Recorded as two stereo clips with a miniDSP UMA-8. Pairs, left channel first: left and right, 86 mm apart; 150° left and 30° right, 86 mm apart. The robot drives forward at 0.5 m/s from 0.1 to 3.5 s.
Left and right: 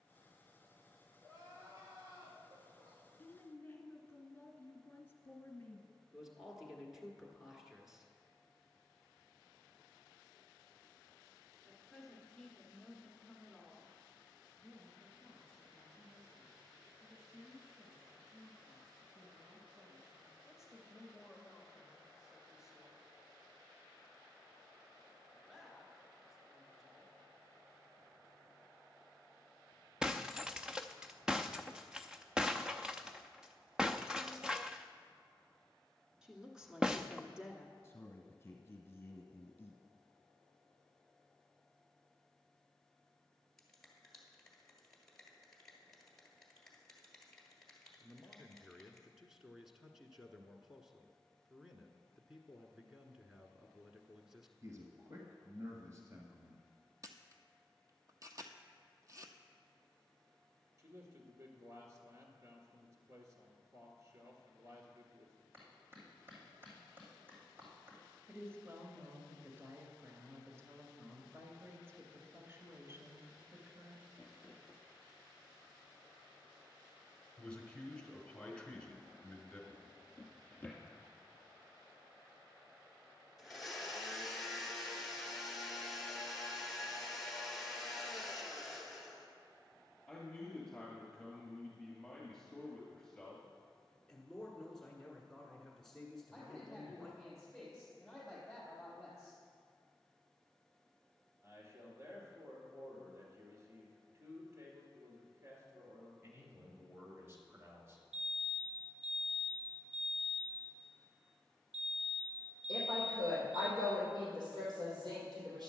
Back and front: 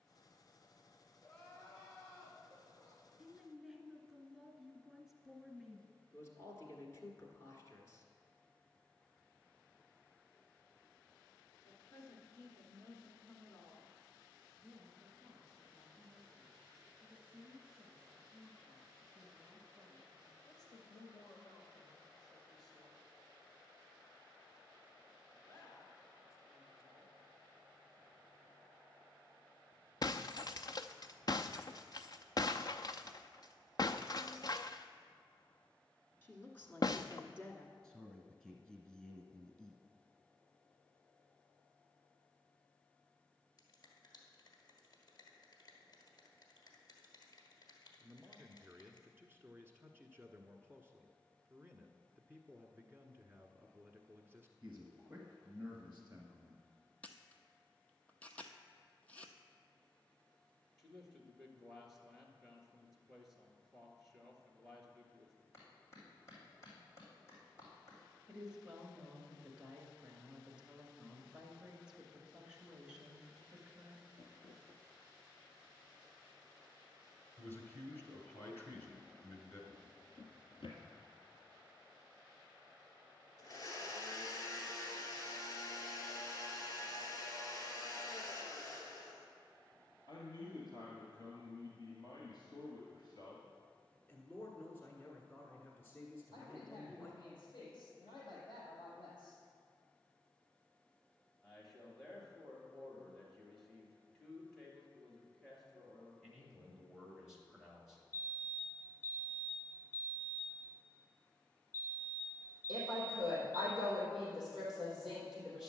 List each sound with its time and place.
1.2 s crying: 135° right, 3.5 m; by 3.0 s 145° right, 4 m
3.2 s a woman speaking: 40° left, 1.3 m; by 5.9 s 50° left, 1.2 m
6.1 s a man speaking: 170° right, 1.6 m
11.7 s a woman speaking: 175° left, 1.4 m
14.6 s a woman speaking: 95° right, 1.6 m
20.4 s a woman speaking: 175° right, 2.5 m
25.3 s a man speaking: 175° right, 1.8 m
30.0 s breaking glass: 170° right, 0.5 m
36.2 s a woman speaking: 165° right, 1.2 m
37.8 s a man speaking: 70° left, 1.2 m
43.6 s a finger snap: 175° left, 1.7 m
48.0 s a man speaking: 15° right, 1.1 m
54.6 s a man speaking: 90° right, 1.5 m
57.0 s a camera shutter: 135° right, 0.7 m
60.8 s a man speaking: 120° right, 1.6 m
65.5 s a clap: 155° right, 4 m
68.3 s a woman speaking: 100° right, 1.6 m
74.1 s crumpling: 160° left, 2 m
77.4 s a man speaking: 150° left, 1.5 m
79.7 s a drawer: 160° left, 1.7 m
83.4 s a blender: straight behind, 1.9 m
90.1 s a man speaking: 175° left, 1.9 m
94.1 s a man speaking: 170° left, 1.2 m
96.3 s a woman speaking: 175° right, 3 m
101.4 s a man speaking: 125° right, 2.5 m
106.2 s a man speaking: 105° right, 1.9 m
108.1 s a fire alarm: 175° left, 2 m
112.7 s a woman speaking: 115° right, 3.5 m